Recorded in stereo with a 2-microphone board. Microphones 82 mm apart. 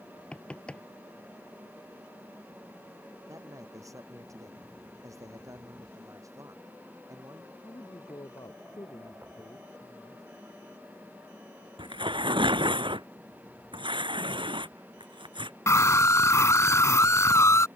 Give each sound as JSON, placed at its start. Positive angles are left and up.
{"t": 0.3, "sound": "knocking", "side_deg": 15}
{"t": 3.3, "sound": "a man speaking", "side_deg": -40}
{"t": 7.6, "sound": "a woman speaking", "side_deg": 50}
{"t": 11.8, "sound": "tearing paper", "side_deg": -85}
{"t": 15.7, "sound": "a scream", "side_deg": 35}